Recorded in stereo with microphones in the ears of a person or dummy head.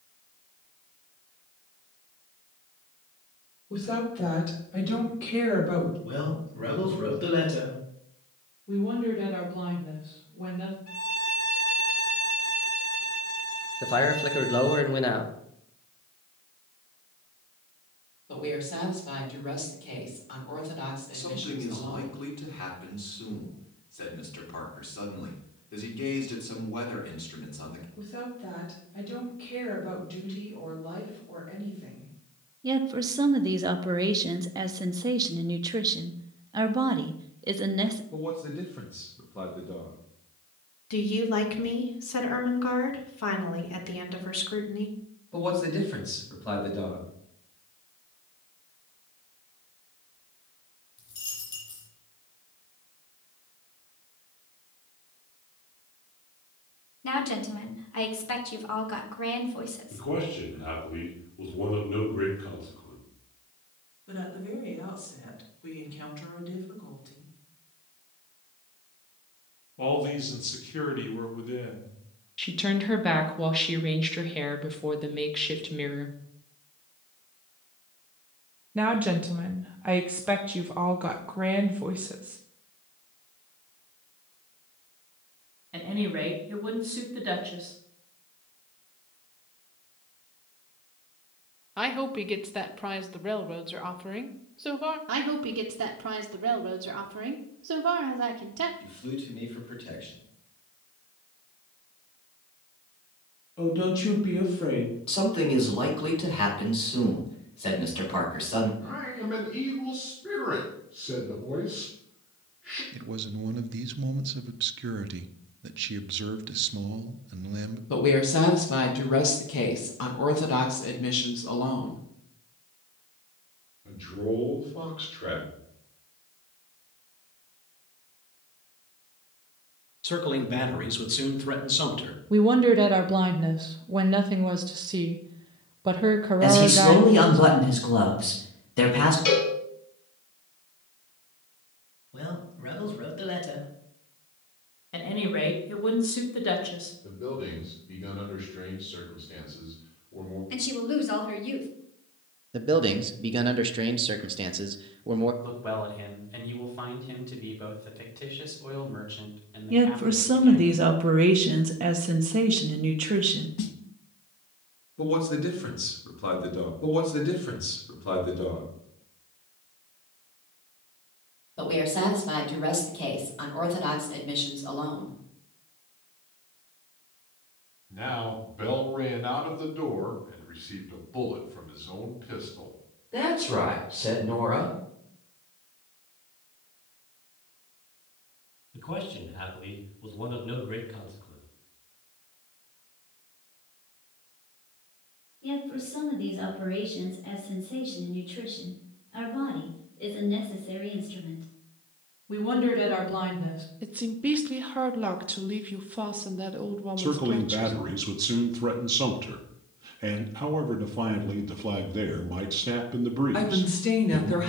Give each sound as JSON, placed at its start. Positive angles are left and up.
{"t": 3.7, "sound": "a woman speaking", "side_deg": 50, "distance_m": 4.0}
{"t": 6.0, "sound": "a man speaking", "side_deg": 50, "distance_m": 2.5}
{"t": 8.7, "sound": "a woman speaking", "side_deg": 45, "distance_m": 3.0}
{"t": 10.9, "sound": "a violin", "side_deg": 70, "distance_m": 2.0}
{"t": 13.8, "sound": "a man speaking", "side_deg": 20, "distance_m": 0.9}
{"t": 18.3, "sound": "a woman speaking", "side_deg": 50, "distance_m": 4.5}
{"t": 21.1, "sound": "a man speaking", "side_deg": 50, "distance_m": 2.5}
{"t": 28.0, "sound": "a woman speaking", "side_deg": 40, "distance_m": 3.0}
{"t": 32.6, "sound": "a woman speaking", "side_deg": -20, "distance_m": 0.6}
{"t": 38.1, "sound": "a man speaking", "side_deg": 10, "distance_m": 1.0}
{"t": 40.9, "sound": "a woman speaking", "side_deg": 80, "distance_m": 1.5}
{"t": 45.3, "sound": "a man speaking", "side_deg": 15, "distance_m": 4.5}
{"t": 51.0, "sound": "a dropped coin", "side_deg": 25, "distance_m": 3.0}
{"t": 57.0, "sound": "a woman speaking", "side_deg": 75, "distance_m": 1.8}
{"t": 59.9, "sound": "a man speaking", "side_deg": 70, "distance_m": 3.0}
{"t": 64.1, "sound": "a woman speaking", "side_deg": 55, "distance_m": 4.0}
{"t": 69.8, "sound": "a man speaking", "side_deg": 60, "distance_m": 1.4}
{"t": 72.4, "sound": "a woman speaking", "side_deg": 0, "distance_m": 1.0}
{"t": 78.8, "sound": "a woman speaking", "side_deg": -10, "distance_m": 0.6}
{"t": 85.7, "sound": "a woman speaking", "side_deg": 0, "distance_m": 2.5}
{"t": 91.8, "sound": "a woman speaking", "side_deg": -5, "distance_m": 0.8}
{"t": 95.1, "sound": "a woman speaking", "side_deg": -75, "distance_m": 0.7}
{"t": 98.8, "sound": "a man speaking", "side_deg": 40, "distance_m": 2.5}
{"t": 103.6, "sound": "a woman speaking", "side_deg": 20, "distance_m": 1.9}
{"t": 105.1, "sound": "a man speaking", "side_deg": 30, "distance_m": 3.5}
{"t": 108.8, "sound": "a man speaking", "side_deg": 5, "distance_m": 3.0}
{"t": 112.9, "sound": "a man speaking", "side_deg": -55, "distance_m": 0.6}
{"t": 117.9, "sound": "a woman speaking", "side_deg": 70, "distance_m": 1.1}
{"t": 123.8, "sound": "a man speaking", "side_deg": 35, "distance_m": 4.5}
{"t": 130.0, "sound": "a man speaking", "side_deg": 45, "distance_m": 1.8}
{"t": 132.3, "sound": "a woman speaking", "side_deg": -20, "distance_m": 0.6}
{"t": 136.4, "sound": "a man speaking", "side_deg": 60, "distance_m": 1.3}
{"t": 139.2, "sound": "a cowbell", "side_deg": 80, "distance_m": 3.5}
{"t": 142.1, "sound": "a man speaking", "side_deg": 80, "distance_m": 3.5}
{"t": 144.9, "sound": "a woman speaking", "side_deg": 60, "distance_m": 1.7}
{"t": 147.0, "sound": "a man speaking", "side_deg": 55, "distance_m": 4.0}
{"t": 150.5, "sound": "a woman speaking", "side_deg": 65, "distance_m": 2.0}
{"t": 152.5, "sound": "a man speaking", "side_deg": -30, "distance_m": 0.6}
{"t": 155.4, "sound": "a man speaking", "side_deg": 15, "distance_m": 3.0}
{"t": 159.7, "sound": "a woman speaking", "side_deg": -40, "distance_m": 0.7}
{"t": 163.6, "sound": "a snare drum", "side_deg": 65, "distance_m": 0.6}
{"t": 165.0, "sound": "a man speaking", "side_deg": 75, "distance_m": 1.8}
{"t": 166.8, "sound": "a man speaking", "side_deg": 80, "distance_m": 2.0}
{"t": 171.6, "sound": "a woman speaking", "side_deg": 30, "distance_m": 4.0}
{"t": 177.9, "sound": "a man speaking", "side_deg": 15, "distance_m": 4.0}
{"t": 183.1, "sound": "a woman speaking", "side_deg": 20, "distance_m": 4.0}
{"t": 188.7, "sound": "a man speaking", "side_deg": 45, "distance_m": 3.0}
{"t": 195.4, "sound": "a woman speaking", "side_deg": 45, "distance_m": 4.0}
{"t": 202.3, "sound": "a woman speaking", "side_deg": 70, "distance_m": 2.5}
{"t": 203.8, "sound": "a woman speaking", "side_deg": -10, "distance_m": 0.8}
{"t": 207.0, "sound": "a man speaking", "side_deg": -20, "distance_m": 0.7}
{"t": 213.3, "sound": "a woman speaking", "side_deg": 65, "distance_m": 2.5}